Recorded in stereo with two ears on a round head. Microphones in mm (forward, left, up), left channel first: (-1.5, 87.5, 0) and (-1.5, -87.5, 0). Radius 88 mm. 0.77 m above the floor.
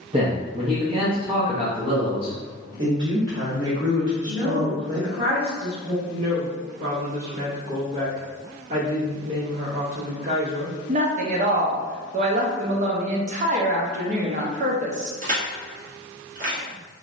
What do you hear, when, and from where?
0.1 s a man speaking: 30° right (ahead or behind), 0.8 m
2.8 s a woman speaking: 65° right (ahead or behind), 1.3 m
4.2 s a woman speaking: 40° right (ahead or behind), 1.5 m
6.1 s a woman speaking: 35° right (ahead or behind), 1.8 m
10.9 s a woman speaking: 40° right (ahead or behind), 0.6 m
15.2 s crushing: 45° right (ahead or behind), 1.0 m